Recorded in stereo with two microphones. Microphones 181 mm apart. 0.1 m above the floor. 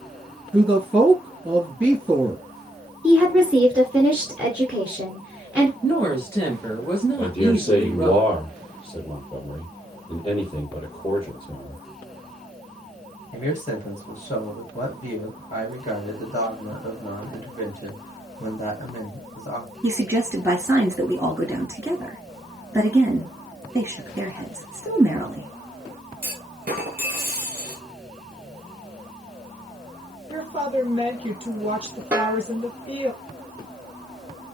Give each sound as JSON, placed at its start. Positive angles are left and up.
{"t": 0.5, "sound": "a woman speaking", "side_deg": -10, "distance_m": 1.3}
{"t": 3.0, "sound": "a woman speaking", "side_deg": -5, "distance_m": 1.1}
{"t": 5.8, "sound": "a woman speaking", "side_deg": 15, "distance_m": 1.3}
{"t": 7.2, "sound": "a man speaking", "side_deg": 30, "distance_m": 1.6}
{"t": 13.3, "sound": "a man speaking", "side_deg": 40, "distance_m": 1.7}
{"t": 19.8, "sound": "a woman speaking", "side_deg": -5, "distance_m": 1.5}
{"t": 26.2, "sound": "a clunk", "side_deg": -60, "distance_m": 0.8}
{"t": 30.3, "sound": "a woman speaking", "side_deg": -25, "distance_m": 1.4}
{"t": 32.1, "sound": "a snare drum", "side_deg": -10, "distance_m": 0.9}